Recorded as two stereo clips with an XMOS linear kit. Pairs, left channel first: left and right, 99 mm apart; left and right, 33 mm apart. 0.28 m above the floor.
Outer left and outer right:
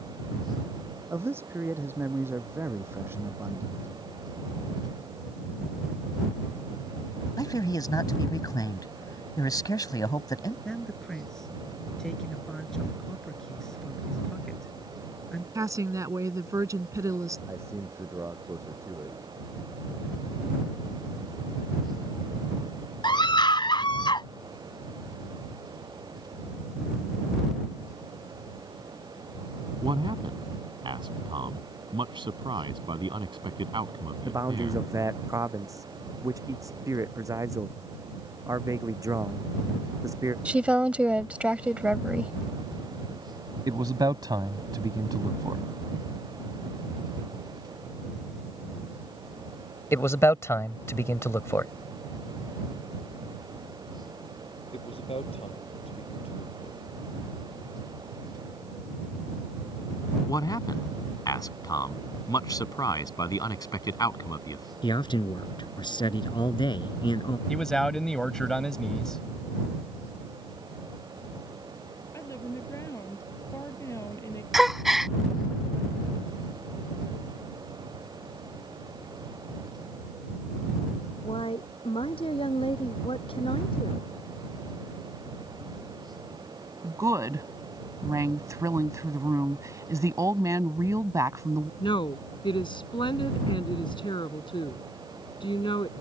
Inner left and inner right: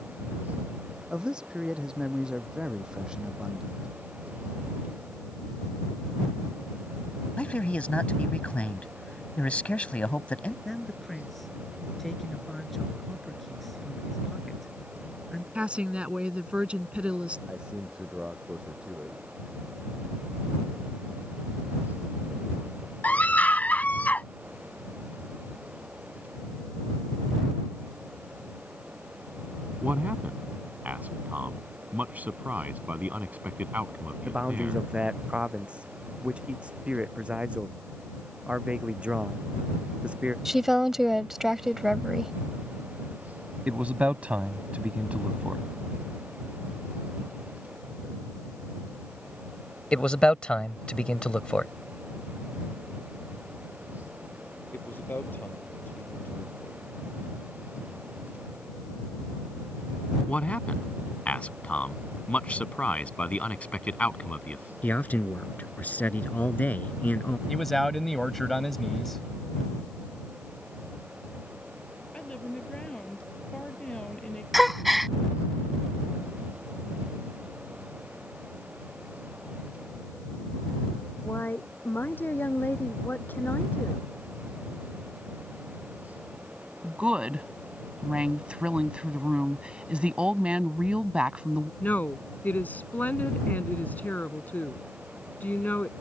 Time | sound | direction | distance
1.1 | a man speaking | 25° right (ahead or behind) | ?
7.4 | a man speaking | 40° left (ahead or behind) | ?
10.7 | a man speaking | 5° left (ahead or behind) | ?
15.6 | a woman speaking | 35° right (ahead or behind) | ?
17.5 | a man speaking | 25° right (ahead or behind) | ?
23.0 | a scream | 50° left (ahead or behind) | ?
29.8 | a man speaking | 55° right (ahead or behind) | ?
34.2 | a man speaking | 35° right (ahead or behind) | ?
40.5 | a woman speaking | 10° right (ahead or behind) | ?
43.7 | a man speaking | 45° right (ahead or behind) | ?
49.9 | a man speaking | 30° left (ahead or behind) | ?
54.7 | a man speaking | 70° left (ahead or behind) | ?
60.3 | a man speaking | 40° left (ahead or behind) | ?
64.8 | a man speaking | 50° left (ahead or behind) | ?
67.5 | a man speaking | 5° left (ahead or behind) | ?
72.1 | a woman speaking | 30° left (ahead or behind) | ?
74.5 | a gasp | 5° right (ahead or behind) | ?
81.2 | a woman speaking | 65° left (ahead or behind) | ?
86.8 | a woman speaking | 35° right (ahead or behind) | ?
91.8 | a woman speaking | 55° left (ahead or behind) | ?